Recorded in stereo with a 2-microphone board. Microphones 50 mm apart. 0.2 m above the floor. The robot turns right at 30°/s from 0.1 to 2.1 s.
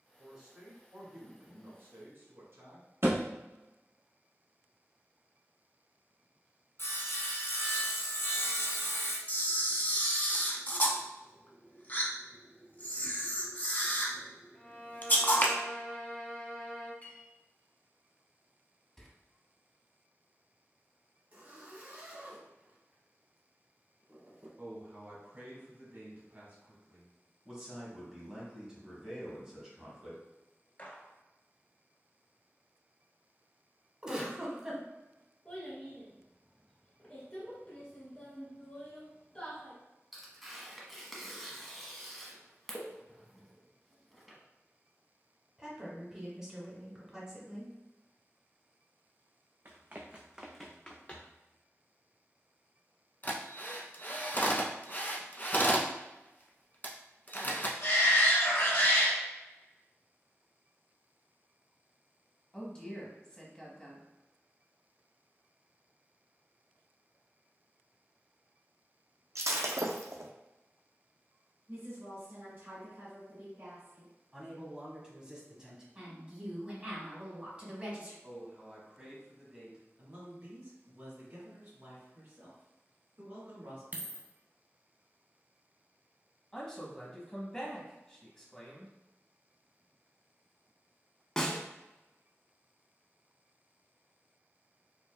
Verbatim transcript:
For a state or union of states to attack. Oh, how I pray for the day to pass quickly. What side would be likely to prevail in such conflict? Hola, miren. Estamos presentando a los pájaros. Pepper, repeated Mister Whitney perplexedly. Oh dear, said Gub Gub. Missus Ralston untied the cover of the big basket. Unable longer to resist the temptation. And you and Anna will walk to the registry. Oh, how I prayed for the date. Among these was the governor's wife herself, who welcomed Ralston. I'm so glad you've come back, she exclaimed.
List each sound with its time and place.
0.2 s a man speaking: 170° right, 1.8 m; by 2.9 s 110° right, 1.8 m
3.0 s a thud: 60° right (ahead or behind), 1.0 m
6.8 s sawing: 60° left (ahead or behind), 0.8 m
9.3 s a camera shutter: 40° left (ahead or behind), 0.6 m
14.5 s a violin: 15° left (ahead or behind), 1.2 m
17.0 s a clink: 40° left (ahead or behind), 1.3 m
19.0 s a door slam: 10° left (ahead or behind), 0.7 m
21.3 s a zipper: 35° right (ahead or behind), 1.2 m
24.6 s a man speaking: 40° right (ahead or behind), 1.5 m
27.4 s a man speaking: 15° right (ahead or behind), 1.4 m
30.8 s a gunshot: 35° left (ahead or behind), 0.8 m
34.0 s a giggle: 15° right (ahead or behind), 0.8 m
35.5 s a child speaking: 15° left (ahead or behind), 1.4 m
40.1 s tearing paper: centre (ahead or behind), 0.9 m
45.6 s a woman speaking: 5° right (ahead or behind), 1.0 m
49.6 s running footsteps: 50° right (ahead or behind), 0.9 m; by 51.4 s 35° left (ahead or behind), 1.2 m
53.2 s a drill: 35° left (ahead or behind), 0.6 m
57.8 s a shout: 60° left (ahead or behind), 1.8 m
62.5 s a woman speaking: 15° left (ahead or behind), 1.0 m
69.3 s breaking glass: 80° right, 0.7 m
71.7 s a woman speaking: 45° right (ahead or behind), 1.5 m
74.3 s a man speaking: 15° right (ahead or behind), 1.0 m
76.0 s a woman speaking: 25° right (ahead or behind), 1.6 m
78.2 s a man speaking: 15° right (ahead or behind), 1.3 m
80.0 s a man speaking: 45° right (ahead or behind), 1.9 m
83.9 s a dropped coin: 40° right (ahead or behind), 0.6 m
86.5 s a man speaking: 15° left (ahead or behind), 1.0 m
91.4 s a snare drum: 15° left (ahead or behind), 0.6 m